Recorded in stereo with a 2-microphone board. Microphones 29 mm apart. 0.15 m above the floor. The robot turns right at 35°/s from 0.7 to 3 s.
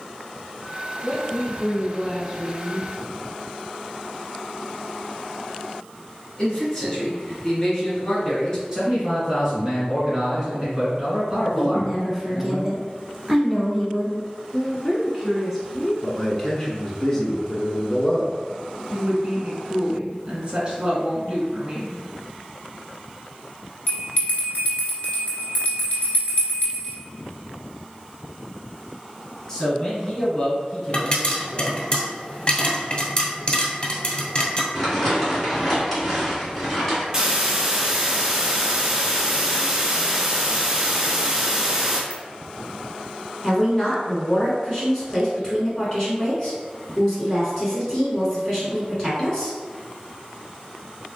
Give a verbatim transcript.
Let me bring the glass with you. In fifth century, the invasion of the barbarians, seventy-five thousand men organized and equipped under a powerful army. He'd never forgive it. I know he would. They're very curious people. But my attention was busy with the love. You would beat me cruelly, and such love won't do for me. So when he awoke, he commenced his prayer. Have we not the water cushions placed between the partition breaks, whose elasticity will sufficiently protect us?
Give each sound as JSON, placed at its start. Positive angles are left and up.
{"t": 1.0, "sound": "a woman speaking", "side_deg": -5, "distance_m": 1.2}
{"t": 6.4, "sound": "a man speaking", "side_deg": 25, "distance_m": 1.6}
{"t": 8.7, "sound": "a man speaking", "side_deg": -25, "distance_m": 1.9}
{"t": 11.6, "sound": "a woman speaking", "side_deg": -5, "distance_m": 1.0}
{"t": 14.5, "sound": "a woman speaking", "side_deg": -10, "distance_m": 1.2}
{"t": 16.0, "sound": "a man speaking", "side_deg": 25, "distance_m": 1.1}
{"t": 18.9, "sound": "a woman speaking", "side_deg": -35, "distance_m": 1.2}
{"t": 23.9, "sound": "a bell", "side_deg": 45, "distance_m": 1.0}
{"t": 29.5, "sound": "a man speaking", "side_deg": 20, "distance_m": 1.5}
{"t": 30.9, "sound": "a pop", "side_deg": 40, "distance_m": 0.9}
{"t": 34.7, "sound": "crumpling", "side_deg": 10, "distance_m": 2.0}
{"t": 37.1, "sound": "a hiss", "side_deg": -20, "distance_m": 1.0}
{"t": 42.1, "sound": "a ringtone", "side_deg": 35, "distance_m": 0.8}
{"t": 43.4, "sound": "a woman speaking", "side_deg": 20, "distance_m": 1.6}